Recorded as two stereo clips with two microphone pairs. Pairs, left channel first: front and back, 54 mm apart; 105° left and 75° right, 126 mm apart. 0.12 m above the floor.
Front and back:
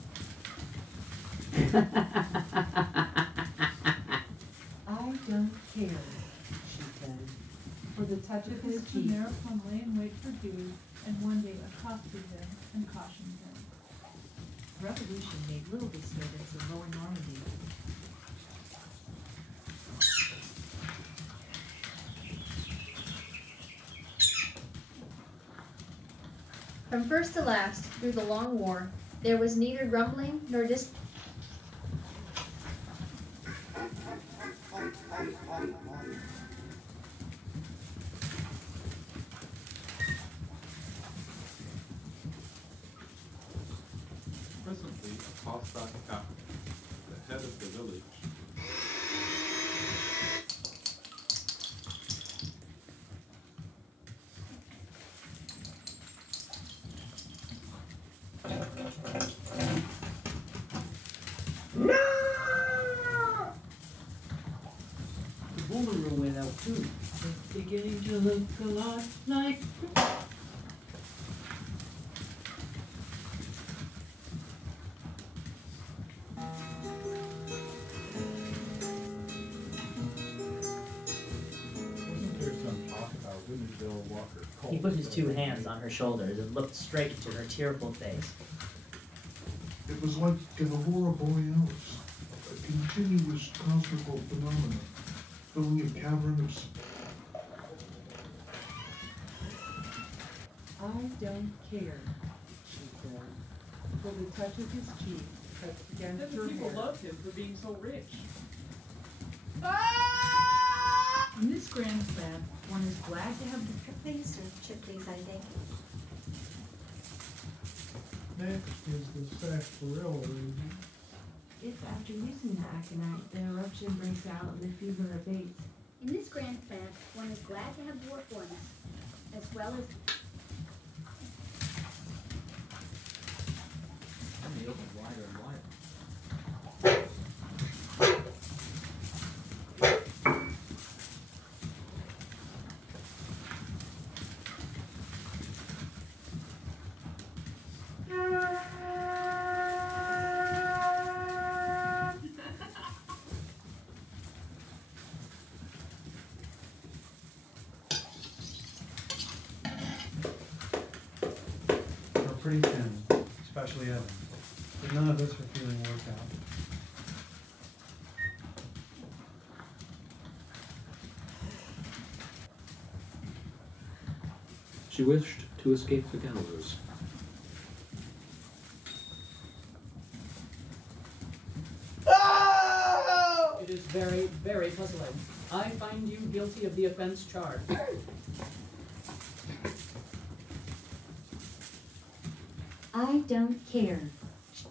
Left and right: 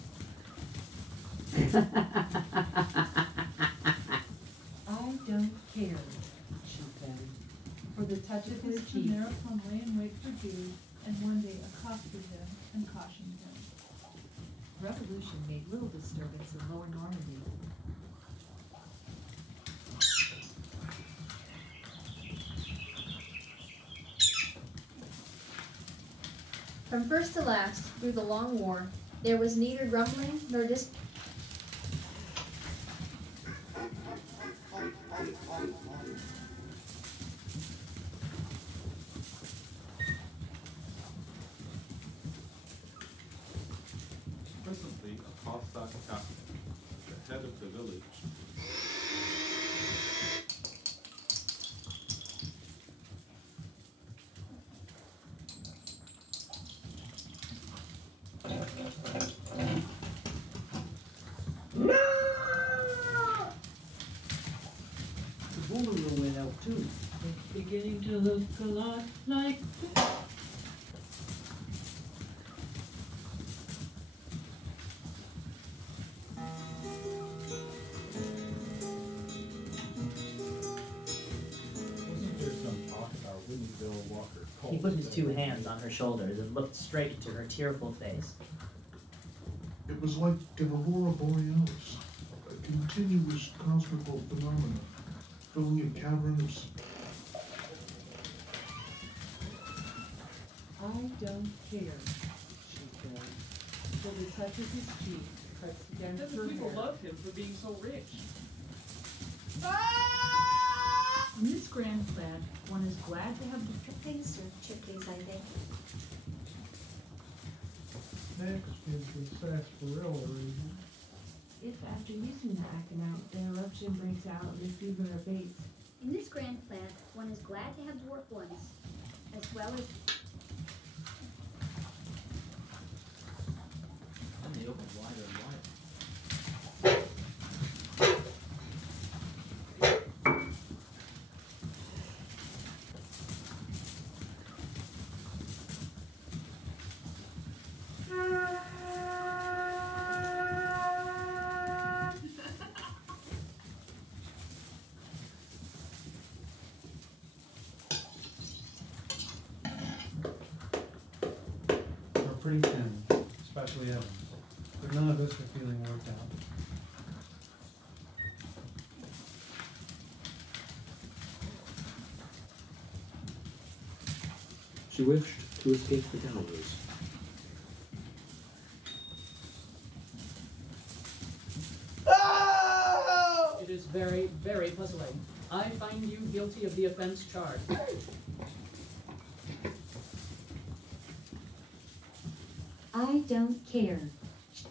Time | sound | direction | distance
1.5 | laughter | 130° right | 1.3 m
4.9 | a woman speaking | 175° left | 1.6 m
8.4 | a woman speaking | 170° left | 1.8 m
14.8 | a woman speaking | 75° right | 1.1 m
20.0 | a bird | 165° right | 0.8 m
26.9 | a woman speaking | 65° right | 1.1 m
30.9 | sawing | 155° right | 1.4 m
33.4 | laughter | 140° left | 2.0 m
40.0 | a flute | 120° right | 0.6 m
44.6 | a man speaking | 5° right | 1.1 m
48.6 | a blender | 25° right | 0.7 m
50.5 | a clink | 60° right | 0.8 m
55.5 | a clink | 95° right | 1.3 m
58.4 | dripping | 125° right | 1.5 m
59.9 | a zipper | 150° left | 1.0 m
61.7 | a scream | 75° right | 1.7 m
65.6 | a woman speaking | 40° right | 1.1 m
67.2 | singing | 160° left | 1.5 m
70.0 | a clap | 135° right | 2 m
76.4 | a guitar | 165° right | 1.6 m
82.1 | a man speaking | 150° left | 1.8 m
84.7 | a man speaking | 115° left | 1.2 m
89.9 | a man speaking | 175° right | 1.9 m
96.8 | a squeak | 15° right | 0.8 m
100.8 | a woman speaking | 140° left | 1.3 m
106.2 | a woman speaking | 5° left | 1.4 m
109.6 | a shout | 140° right | 2 m
111.3 | a woman speaking | 100° right | 1.1 m
113.8 | a woman speaking | 150° left | 1.6 m
118.4 | a man speaking | 115° right | 1.1 m
121.6 | a woman speaking | 45° right | 1.1 m
126.0 | a woman speaking | 25° left | 1.2 m
130.1 | a thud | 55° right | 1.1 m
134.4 | a man speaking | 160° left | 1.9 m
136.8 | a dog barking | 30° left | 1.0 m
140.2 | a piano | 150° right | 0.9 m
148.1 | a flute | 175° left | 0.6 m
152.2 | laughter | 155° right | 1.1 m
157.9 | cutlery clinking | 100° left | 0.7 m
160.2 | a clap | straight behind | 1.5 m
162.2 | a man speaking | 75° right | 1.7 m
168.2 | a flute | 115° right | 0.8 m
174.9 | a man speaking | 130° right | 1.3 m
178.9 | a microwave | 150° right | 1.0 m
182.1 | a scream | 65° left | 1.7 m
183.6 | a woman speaking | 30° left | 1.3 m
187.7 | running footsteps | 140° right | 0.6 m
192.9 | a woman speaking | 35° left | 1.3 m